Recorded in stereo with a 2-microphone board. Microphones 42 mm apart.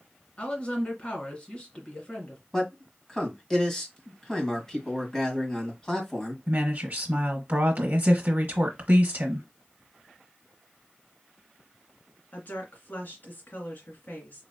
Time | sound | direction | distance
0.4 | a woman speaking | 30° left (ahead or behind) | 2 m
2.5 | a man speaking | 15° left (ahead or behind) | 1.6 m
6.5 | a woman speaking | 40° right (ahead or behind) | 1.2 m
12.3 | a woman speaking | 55° left (ahead or behind) | 2.5 m